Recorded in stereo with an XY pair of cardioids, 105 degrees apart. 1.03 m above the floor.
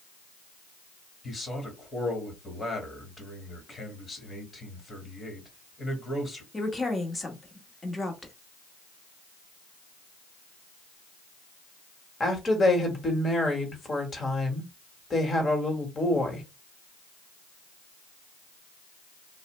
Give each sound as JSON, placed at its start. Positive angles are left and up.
{"t": 1.2, "sound": "a man speaking", "azimuth_deg": 35, "distance_m": 1.4}
{"t": 6.5, "sound": "a woman speaking", "azimuth_deg": 20, "distance_m": 1.0}
{"t": 12.2, "sound": "a woman speaking", "azimuth_deg": 30, "distance_m": 1.3}